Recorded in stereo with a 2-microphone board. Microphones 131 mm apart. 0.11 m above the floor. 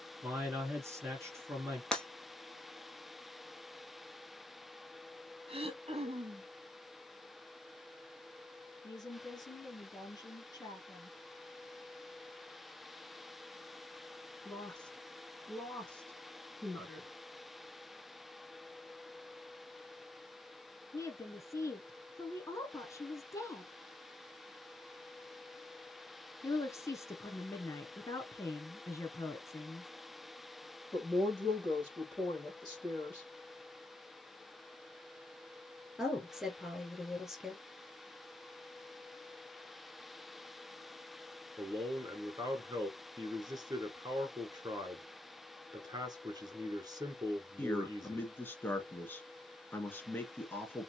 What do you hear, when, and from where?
0.2 s a man speaking: 20° right (ahead or behind), 1.6 m
1.9 s breaking glass: 5° left (ahead or behind), 1.3 m
5.5 s throat clearing: 45° right (ahead or behind), 0.8 m
8.8 s a woman speaking: 30° left (ahead or behind), 2.5 m
14.4 s a woman speaking: 10° left (ahead or behind), 1.5 m
20.9 s a woman speaking: 25° left (ahead or behind), 1.1 m
26.4 s a woman speaking: 25° left (ahead or behind), 1.1 m
30.9 s a woman speaking: 10° left (ahead or behind), 3 m
36.0 s a woman speaking: 5° right (ahead or behind), 2 m
41.6 s a man speaking: 30° right (ahead or behind), 1.5 m
47.6 s a man speaking: 15° left (ahead or behind), 1.8 m